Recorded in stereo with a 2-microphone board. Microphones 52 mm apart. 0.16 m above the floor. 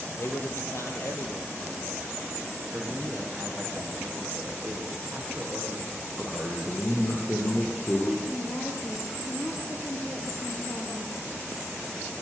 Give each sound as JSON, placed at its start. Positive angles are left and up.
{"t": 0.2, "sound": "a man speaking", "side_deg": 60, "distance_m": 3.5}
{"t": 2.7, "sound": "a man speaking", "side_deg": -25, "distance_m": 8.5}
{"t": 6.2, "sound": "a man speaking", "side_deg": 30, "distance_m": 5.5}
{"t": 8.3, "sound": "a woman speaking", "side_deg": 45, "distance_m": 4.0}